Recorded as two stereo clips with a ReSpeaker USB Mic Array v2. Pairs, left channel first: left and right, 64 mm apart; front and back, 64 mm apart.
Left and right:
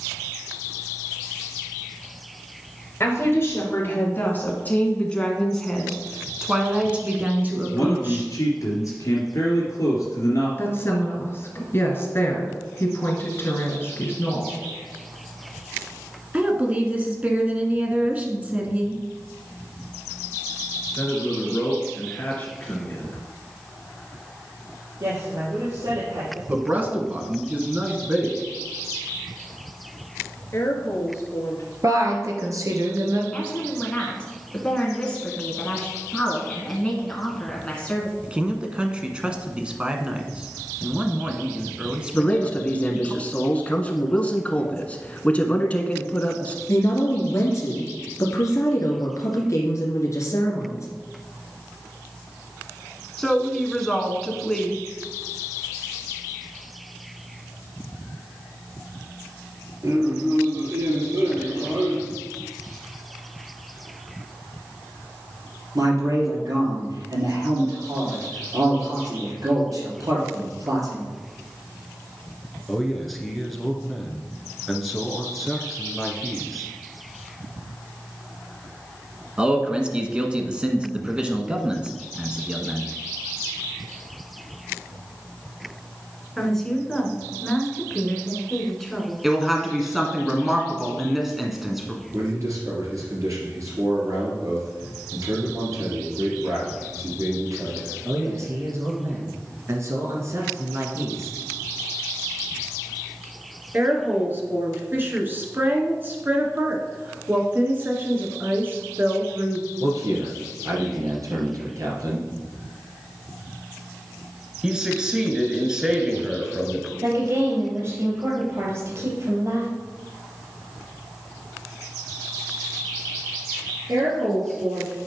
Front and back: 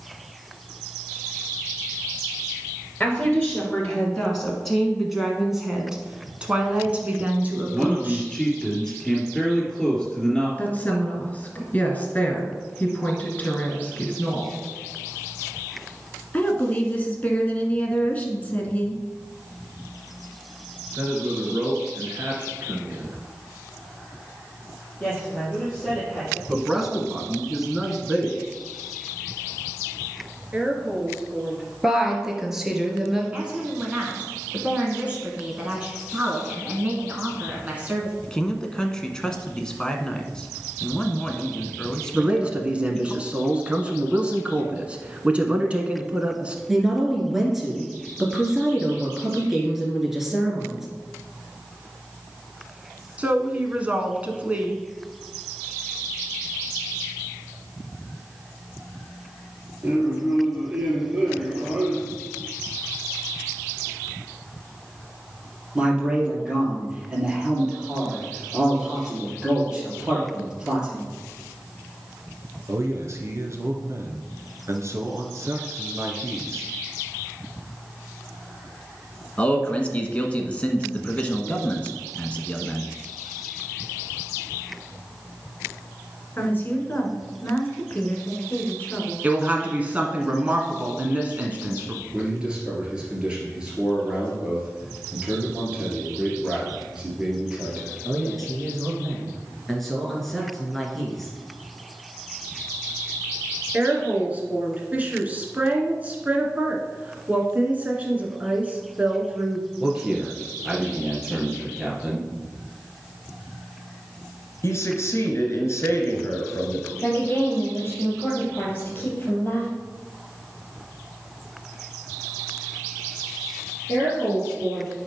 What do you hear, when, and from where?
3.0 s a woman speaking: 70° left, 2.0 m; by 8.3 s 130° right, 1.9 m
7.7 s a man speaking: 80° left, 3 m
10.6 s a woman speaking: 55° left, 2.0 m
16.3 s a woman speaking: 45° right, 1.6 m
21.0 s a man speaking: 145° left, 2.5 m
25.0 s a woman speaking: 80° right, 4 m
26.5 s a man speaking: 100° right, 1.6 m
30.5 s a woman speaking: 110° left, 2.5 m
31.8 s a woman speaking: 95° right, 2 m
33.3 s a woman speaking: 145° left, 1.5 m
38.2 s a man speaking: 55° right, 1.0 m
42.1 s a man speaking: 130° left, 1.1 m
46.7 s a woman speaking: 95° left, 1.8 m
53.2 s a woman speaking: 165° left, 1.1 m
59.8 s a man speaking: 120° right, 2 m
65.8 s a man speaking: 100° right, 3.5 m
72.7 s a man speaking: straight behind, 1.5 m
79.4 s a man speaking: 40° right, 1.2 m
86.4 s a woman speaking: 10° left, 1.7 m
89.2 s a woman speaking: 175° right, 1.1 m
92.1 s a man speaking: 105° right, 3 m
98.0 s a man speaking: 85° right, 2.5 m
103.7 s a woman speaking: 125° right, 1.8 m
109.8 s a man speaking: 100° right, 2.5 m
114.6 s a man speaking: 15° right, 1.8 m
117.0 s a woman speaking: 55° right, 3 m
123.9 s a woman speaking: 50° right, 3.5 m